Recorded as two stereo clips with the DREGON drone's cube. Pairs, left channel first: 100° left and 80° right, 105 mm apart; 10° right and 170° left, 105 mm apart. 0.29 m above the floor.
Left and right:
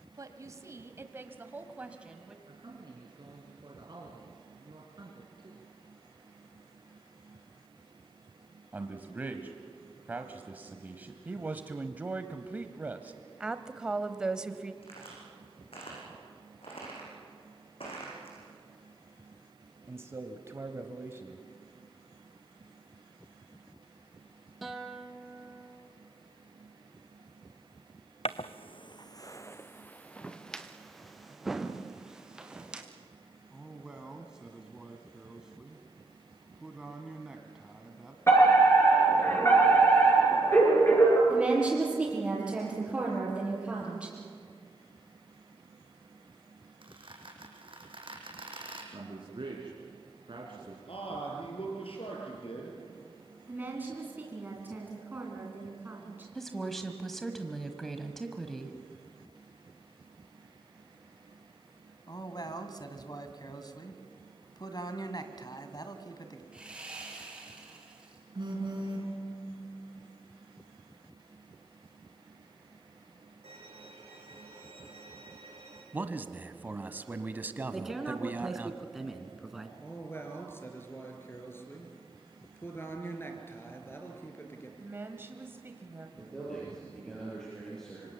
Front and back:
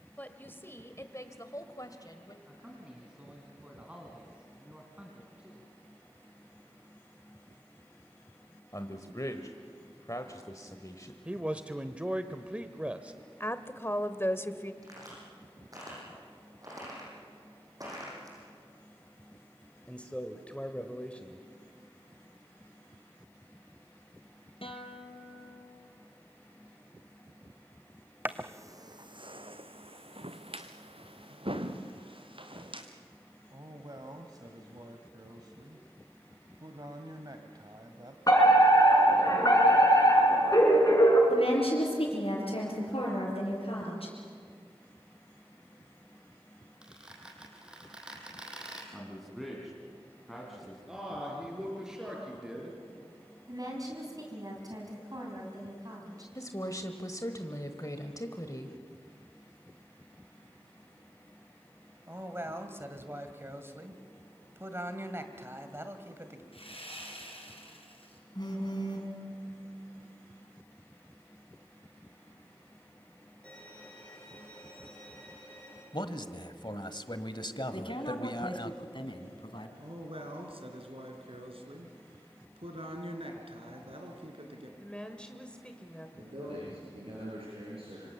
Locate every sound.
0.2 s a woman speaking: 70° right, 1.6 m; by 2.4 s straight ahead, 1.7 m
2.5 s a man speaking: 115° right, 2.5 m
8.7 s a man speaking: 20° right, 1.2 m
11.2 s a man speaking: 125° right, 0.9 m
13.4 s a woman speaking: 10° right, 0.9 m
14.8 s a crack: 120° left, 7.5 m
19.9 s a man speaking: 75° right, 1.3 m
24.6 s a guitar: 10° left, 2 m
28.2 s footsteps: 100° left, 0.8 m; by 32.8 s 160° right, 3 m
33.5 s a man speaking: 160° right, 1.5 m
38.3 s a fire alarm: 40° left, 6.5 m
41.3 s a woman speaking: straight ahead, 5.5 m
46.8 s a squeak: 110° right, 4 m
48.9 s a man speaking: 100° right, 3 m
50.9 s a man speaking: 85° left, 5 m
53.5 s a woman speaking: 145° right, 3 m
56.4 s a woman speaking: 15° left, 1.4 m
62.1 s a man speaking: 115° left, 1.9 m
66.5 s sawing: straight ahead, 5.5 m
68.3 s a phone buzzing: 50° right, 3.5 m
73.4 s a violin: 85° right, 7 m
75.9 s a man speaking: 15° right, 1.4 m
77.7 s a man speaking: 5° left, 2.5 m
79.8 s a man speaking: 165° left, 3.5 m
84.8 s a woman speaking: 75° right, 1.5 m
86.2 s a man speaking: 175° right, 7 m